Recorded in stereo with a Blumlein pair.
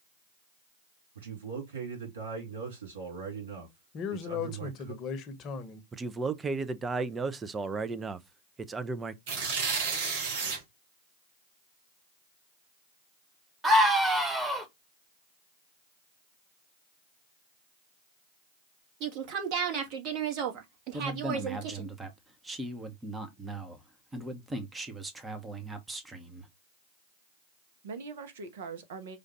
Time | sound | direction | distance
1.1 | a man speaking | 65° right | 3 m
3.9 | a man speaking | 35° left | 1.0 m
5.9 | a man speaking | 15° right | 0.5 m
9.3 | tearing paper | 50° right | 3 m
13.6 | a scream | 10° right | 1.4 m
19.0 | a woman speaking | 40° right | 1.5 m
20.9 | a man speaking | 10° right | 0.9 m
27.8 | a woman speaking | 55° right | 1.0 m